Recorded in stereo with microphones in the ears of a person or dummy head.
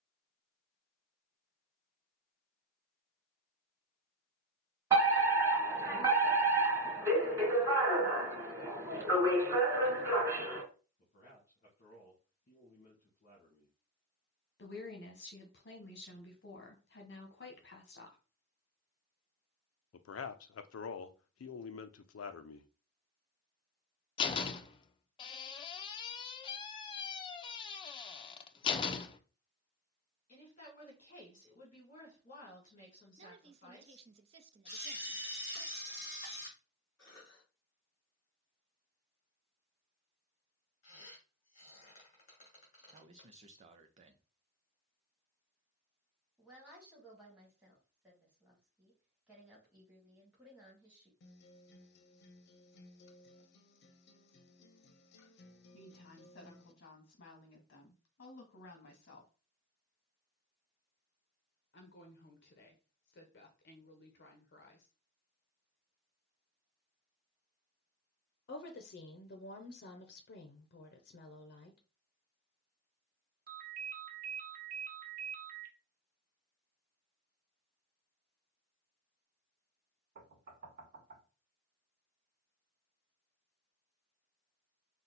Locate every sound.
4.9 s a fire alarm: 15° right (ahead or behind), 1.8 m
11.0 s a man speaking: 50° left (ahead or behind), 1.8 m
14.6 s a woman speaking: 55° left (ahead or behind), 1.3 m
19.9 s a man speaking: 80° left, 0.5 m
24.2 s a door slam: 25° left (ahead or behind), 0.5 m
30.3 s a woman speaking: 40° left (ahead or behind), 2.5 m
33.2 s a woman speaking: 35° right (ahead or behind), 0.9 m
34.6 s a camera shutter: 40° left (ahead or behind), 2.5 m
37.0 s a cough: 15° left (ahead or behind), 2 m
40.8 s a squeak: 45° left (ahead or behind), 2 m
42.9 s a man speaking: 40° right (ahead or behind), 0.6 m
46.4 s a woman speaking: 5° right (ahead or behind), 1.8 m
51.2 s a guitar: 65° left (ahead or behind), 0.7 m
55.7 s a woman speaking: 55° left (ahead or behind), 1.4 m
61.7 s a woman speaking: 55° left (ahead or behind), 0.9 m
68.5 s a woman speaking: 55° left (ahead or behind), 0.7 m
73.5 s a ringtone: 55° right (ahead or behind), 1.1 m
80.2 s knocking: 65° right (ahead or behind), 1.6 m